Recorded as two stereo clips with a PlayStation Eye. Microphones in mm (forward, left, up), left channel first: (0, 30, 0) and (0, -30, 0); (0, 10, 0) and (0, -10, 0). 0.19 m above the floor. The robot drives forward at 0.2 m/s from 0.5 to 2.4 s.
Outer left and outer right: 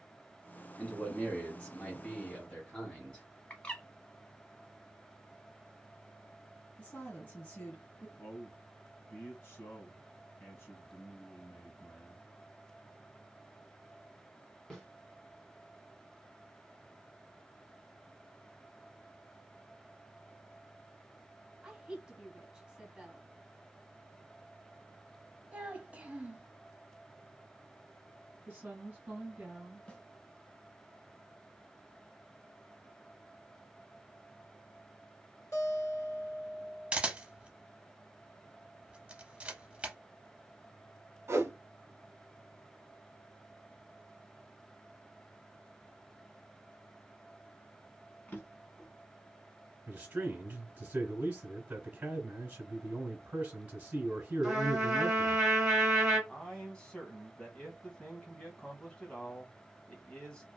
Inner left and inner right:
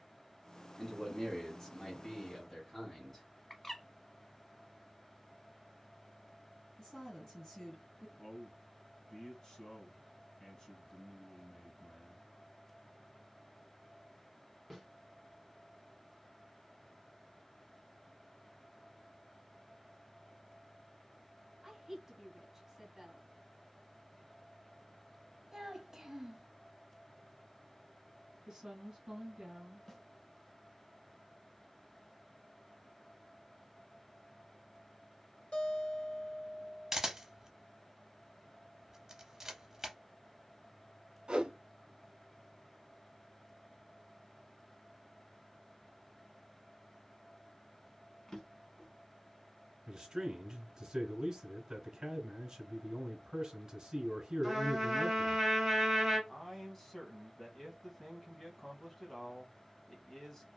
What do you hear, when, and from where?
0.8 s a man speaking: 20° left (ahead or behind), 1.0 m; by 3.2 s 15° left (ahead or behind), 1.2 m
3.5 s a bird: 20° left (ahead or behind), 0.6 m
6.8 s a woman speaking: 30° left (ahead or behind), 2.0 m
8.2 s a man speaking: 45° left (ahead or behind), 1.6 m
14.7 s a snare drum: 10° left (ahead or behind), 1.1 m
21.6 s a woman speaking: 15° right (ahead or behind), 1.3 m
25.5 s a child speaking: 25° right (ahead or behind), 0.6 m
28.5 s a woman speaking: 20° right (ahead or behind), 1.5 m
29.9 s a snare drum: 20° left (ahead or behind), 0.7 m
35.5 s a guitar: 65° left (ahead or behind), 1.5 m
36.9 s a camera shutter: 20° right (ahead or behind), 0.5 m
41.3 s a whoosh: 50° right (ahead or behind), 0.6 m
48.3 s a drawer: 35° left (ahead or behind), 0.9 m
49.9 s a man speaking: 25° right (ahead or behind), 1.0 m
54.4 s a trumpet: centre (ahead or behind), 2 m
56.3 s a man speaking: 20° left (ahead or behind), 1.1 m